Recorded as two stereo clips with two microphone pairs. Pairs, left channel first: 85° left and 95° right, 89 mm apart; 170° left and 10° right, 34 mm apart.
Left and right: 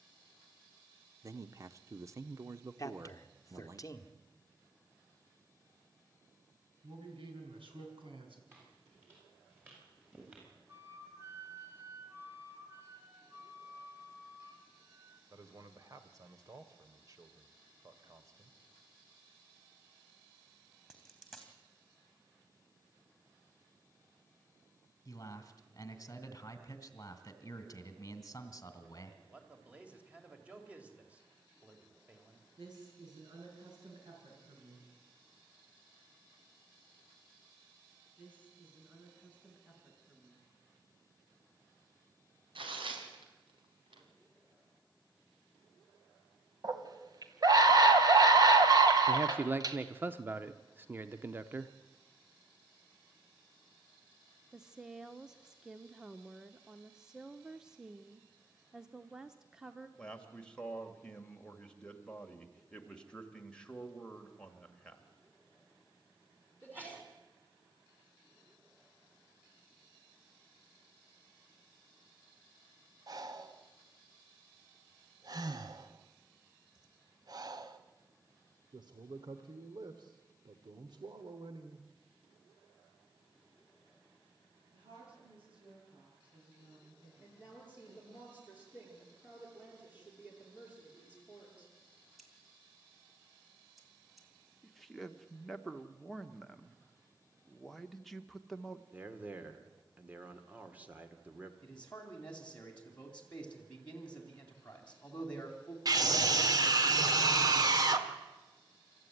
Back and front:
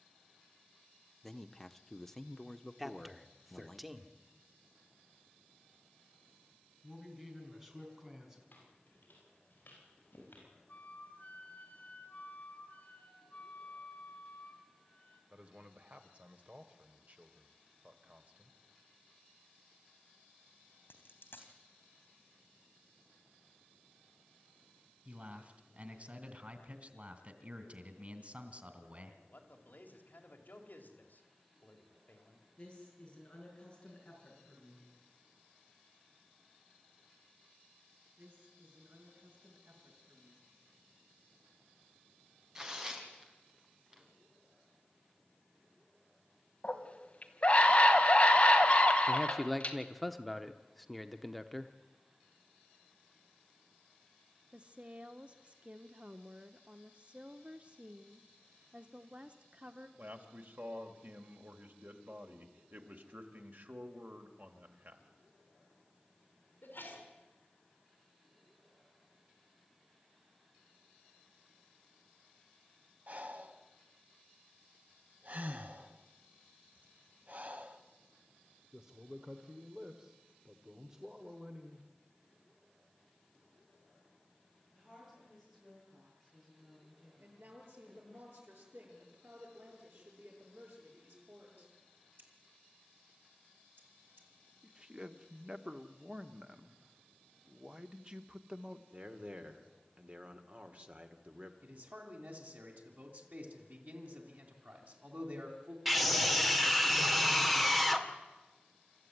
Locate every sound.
1.2 s a man speaking: 120° right, 0.8 m
2.8 s a man speaking: 70° left, 1.1 m
6.8 s a man speaking: 90° right, 4.5 m
8.5 s footsteps: 160° right, 9.5 m; by 10.4 s 170° right, 10.5 m
10.7 s a flute: 155° right, 2.5 m
15.3 s a man speaking: 50° right, 2 m
20.9 s a dropped coin: 175° left, 3 m
25.1 s a man speaking: 30° left, 2.5 m
29.3 s a man speaking: 170° right, 3 m
32.6 s a woman speaking: 130° right, 7 m
38.2 s a woman speaking: 25° right, 6 m
42.5 s tearing paper: 85° right, 3.5 m
46.6 s a scream: 140° right, 2.5 m
49.1 s a man speaking: 110° right, 0.7 m
54.5 s a woman speaking: 20° right, 0.9 m
60.0 s a man speaking: 5° left, 2 m
66.6 s a sneeze: 170° right, 5 m
73.1 s breathing: 55° right, 1.2 m
78.7 s a man speaking: 80° right, 1.2 m
84.7 s a woman speaking: 100° right, 9.5 m
87.2 s a woman speaking: 25° right, 9 m
92.2 s scissors: 10° right, 3 m
94.6 s a man speaking: 5° right, 1.1 m
98.9 s a man speaking: 35° right, 1.8 m
101.6 s a man speaking: 5° left, 3 m
105.8 s a scream: 100° right, 1.9 m